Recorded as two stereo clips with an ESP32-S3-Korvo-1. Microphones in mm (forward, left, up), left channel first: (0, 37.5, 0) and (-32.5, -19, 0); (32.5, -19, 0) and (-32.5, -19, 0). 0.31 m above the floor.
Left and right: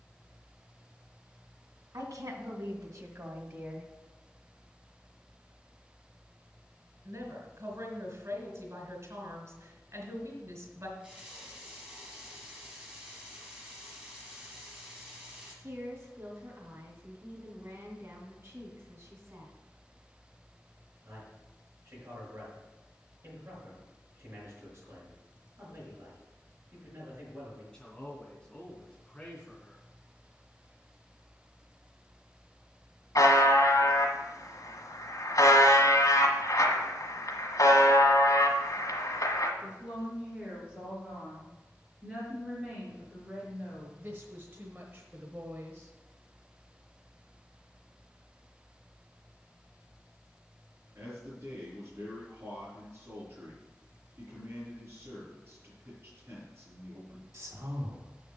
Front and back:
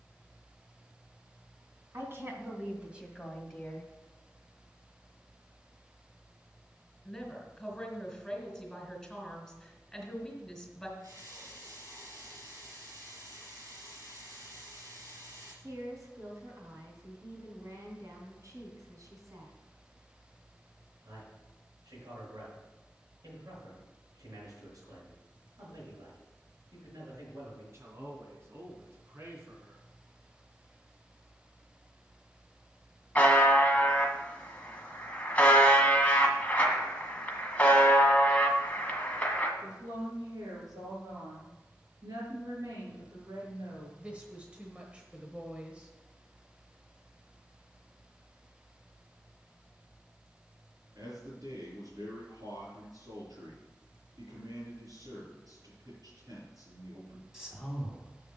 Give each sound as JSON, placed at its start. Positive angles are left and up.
{"t": 1.9, "sound": "a woman speaking", "azimuth_deg": -140, "distance_m": 3.0}
{"t": 7.0, "sound": "a woman speaking", "azimuth_deg": -85, "distance_m": 3.0}
{"t": 11.0, "sound": "a running tap", "azimuth_deg": 165, "distance_m": 4.0}
{"t": 15.6, "sound": "a woman speaking", "azimuth_deg": -165, "distance_m": 3.0}
{"t": 21.1, "sound": "a man speaking", "azimuth_deg": -165, "distance_m": 5.5}
{"t": 27.7, "sound": "a man speaking", "azimuth_deg": 140, "distance_m": 3.0}
{"t": 33.1, "sound": "a buzzer", "azimuth_deg": 65, "distance_m": 1.6}
{"t": 39.6, "sound": "a woman speaking", "azimuth_deg": 165, "distance_m": 4.0}
{"t": 44.0, "sound": "a woman speaking", "azimuth_deg": -125, "distance_m": 1.1}
{"t": 51.0, "sound": "a man speaking", "azimuth_deg": -165, "distance_m": 4.5}
{"t": 57.3, "sound": "a man speaking", "azimuth_deg": -100, "distance_m": 3.0}